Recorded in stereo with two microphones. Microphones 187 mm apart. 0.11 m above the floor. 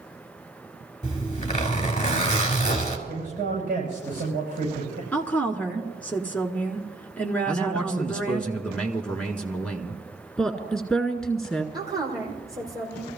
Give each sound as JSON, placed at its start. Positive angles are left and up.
{"t": 1.0, "sound": "a zipper", "side_deg": 35, "distance_m": 2.0}
{"t": 3.1, "sound": "a man speaking", "side_deg": -45, "distance_m": 7.5}
{"t": 5.1, "sound": "a woman speaking", "side_deg": 10, "distance_m": 1.3}
{"t": 7.5, "sound": "a man speaking", "side_deg": 5, "distance_m": 1.3}
{"t": 10.4, "sound": "a woman speaking", "side_deg": 0, "distance_m": 1.8}
{"t": 11.7, "sound": "a woman speaking", "side_deg": -20, "distance_m": 4.0}